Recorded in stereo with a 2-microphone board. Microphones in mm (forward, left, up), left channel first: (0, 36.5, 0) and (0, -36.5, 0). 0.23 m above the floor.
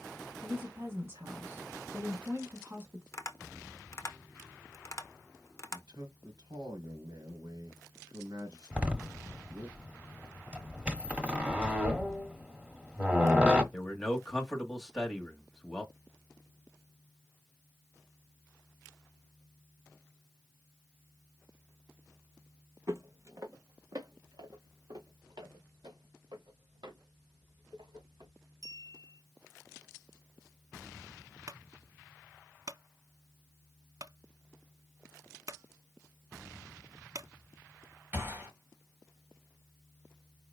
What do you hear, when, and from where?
0.4 s a woman speaking: 35° right (ahead or behind), 2.5 m
3.1 s tapping: 45° left (ahead or behind), 0.9 m
5.7 s a man speaking: 60° right (ahead or behind), 3 m
8.7 s a door slam: 15° right (ahead or behind), 1.0 m
13.7 s a man speaking: 5° left (ahead or behind), 1.1 m
22.9 s footsteps: 35° right (ahead or behind), 0.7 m; by 28.3 s 70° right (ahead or behind), 3.5 m
28.6 s a clink: 60° right (ahead or behind), 3.5 m
31.5 s a clunk: 50° right (ahead or behind), 0.5 m
38.1 s a gunshot: 25° right (ahead or behind), 2 m